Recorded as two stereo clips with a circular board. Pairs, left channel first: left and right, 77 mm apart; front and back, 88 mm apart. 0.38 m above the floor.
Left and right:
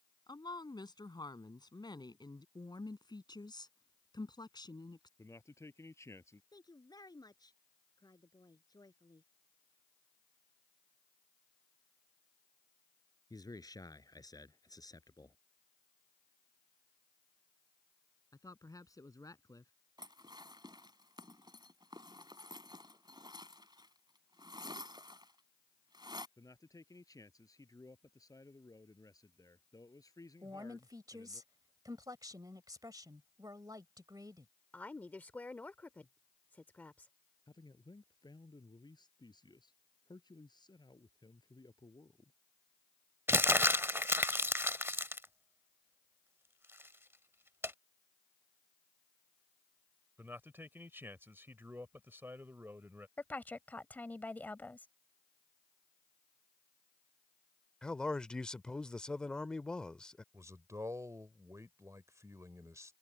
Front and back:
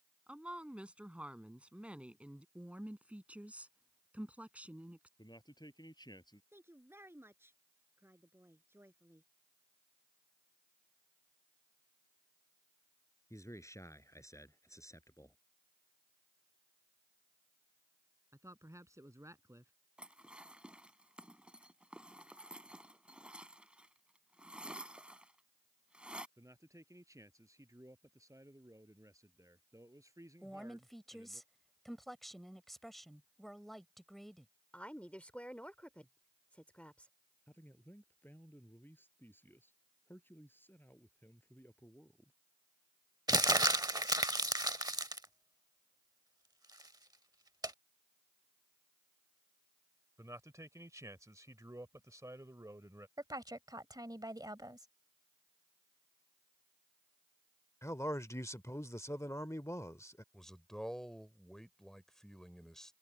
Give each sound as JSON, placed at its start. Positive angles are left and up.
{"t": 0.3, "sound": "a woman speaking", "azimuth_deg": 105}
{"t": 2.5, "sound": "a woman speaking", "azimuth_deg": 105}
{"t": 5.2, "sound": "a man speaking", "azimuth_deg": 40}
{"t": 6.5, "sound": "a woman speaking", "azimuth_deg": 120}
{"t": 13.3, "sound": "a man speaking", "azimuth_deg": 55}
{"t": 18.3, "sound": "a man speaking", "azimuth_deg": 125}
{"t": 20.0, "sound": "dishes clattering", "azimuth_deg": -100}
{"t": 26.4, "sound": "a man speaking", "azimuth_deg": 130}
{"t": 30.4, "sound": "a woman speaking", "azimuth_deg": -85}
{"t": 34.7, "sound": "a woman speaking", "azimuth_deg": 55}
{"t": 37.5, "sound": "a man speaking", "azimuth_deg": 65}
{"t": 43.3, "sound": "crumpling", "azimuth_deg": -145}
{"t": 50.2, "sound": "a man speaking", "azimuth_deg": -140}
{"t": 53.2, "sound": "a woman speaking", "azimuth_deg": 150}
{"t": 57.8, "sound": "a man speaking", "azimuth_deg": 15}
{"t": 60.3, "sound": "a man speaking", "azimuth_deg": -80}